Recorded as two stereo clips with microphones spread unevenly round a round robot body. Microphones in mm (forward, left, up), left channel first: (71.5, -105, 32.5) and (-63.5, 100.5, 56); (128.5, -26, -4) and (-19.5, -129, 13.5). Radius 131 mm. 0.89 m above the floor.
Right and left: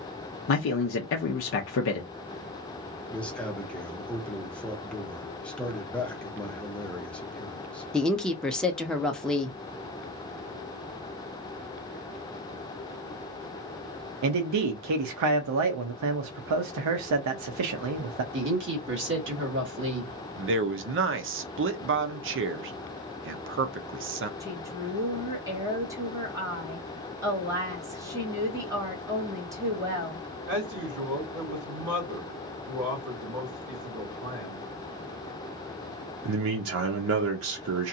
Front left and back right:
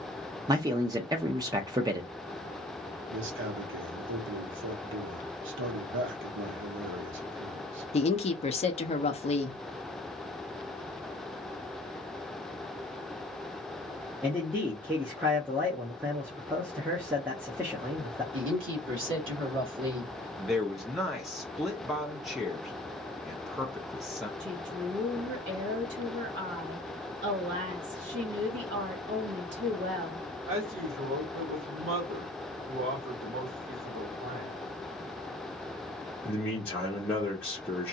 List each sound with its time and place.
0.5 s a man speaking: 75° right, 0.7 m
3.1 s a man speaking: 140° right, 1.0 m
7.9 s a woman speaking: 25° left, 0.6 m
14.2 s a man speaking: 130° left, 0.6 m
18.3 s a woman speaking: 170° left, 1.6 m
20.4 s a man speaking: 120° left, 0.6 m
24.4 s a woman speaking: 155° right, 1.6 m
30.5 s a man speaking: 175° right, 1.7 m
36.2 s a man speaking: 110° left, 0.7 m